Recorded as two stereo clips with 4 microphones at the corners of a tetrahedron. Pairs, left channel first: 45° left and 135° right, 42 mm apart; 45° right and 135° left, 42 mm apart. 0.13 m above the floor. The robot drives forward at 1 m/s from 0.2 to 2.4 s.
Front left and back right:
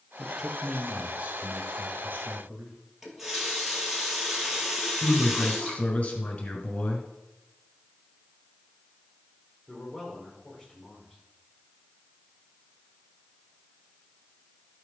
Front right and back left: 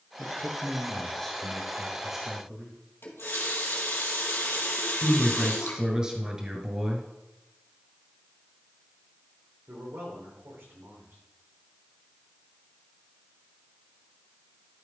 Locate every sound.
0.2 s a man speaking: 55° right, 1.6 m; by 2.8 s 150° right, 2 m
3.0 s a running tap: 50° right, 2 m
5.0 s a man speaking: 70° left, 1.9 m
9.7 s a man speaking: 135° left, 4.5 m